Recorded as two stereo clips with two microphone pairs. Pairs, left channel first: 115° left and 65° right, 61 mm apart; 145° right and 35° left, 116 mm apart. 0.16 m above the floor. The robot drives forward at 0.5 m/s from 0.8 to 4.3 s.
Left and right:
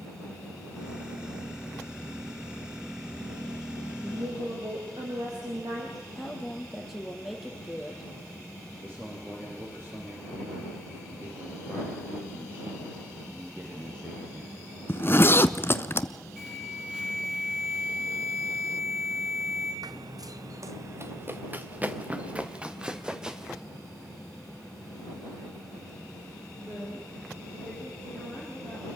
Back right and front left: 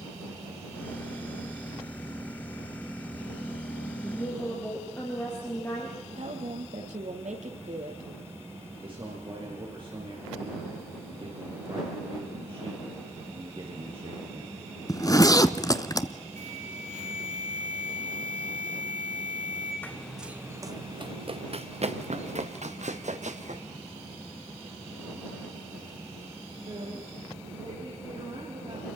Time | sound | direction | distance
4.0 | a woman speaking | 75° right | 4.5 m
6.2 | a woman speaking | 25° left | 4 m
8.8 | a man speaking | 10° right | 4 m
14.9 | a zipper | 160° left | 0.8 m
16.4 | an alarm | 20° left | 5.5 m
19.8 | running footsteps | 65° right | 0.7 m
26.6 | a woman speaking | 5° right | 6 m